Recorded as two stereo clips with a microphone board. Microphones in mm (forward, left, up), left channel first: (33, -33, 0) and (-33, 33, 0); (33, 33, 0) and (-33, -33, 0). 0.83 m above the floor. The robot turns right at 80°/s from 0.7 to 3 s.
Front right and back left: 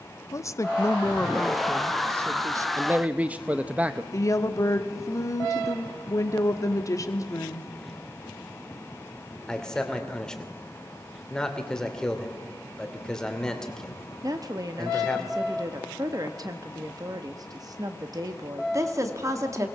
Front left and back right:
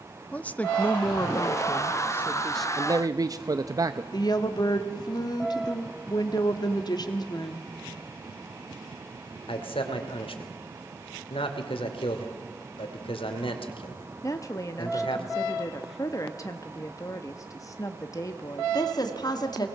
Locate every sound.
0.3 s a woman speaking: 20° right, 0.7 m; by 2.7 s 140° left, 0.7 m
2.8 s a man speaking: 175° right, 0.7 m; by 4.0 s 160° right, 0.7 m
4.1 s a woman speaking: 5° left, 1.7 m
9.5 s a man speaking: 35° left, 2.5 m
14.2 s a woman speaking: 95° left, 1.0 m
18.7 s a woman speaking: 85° left, 2 m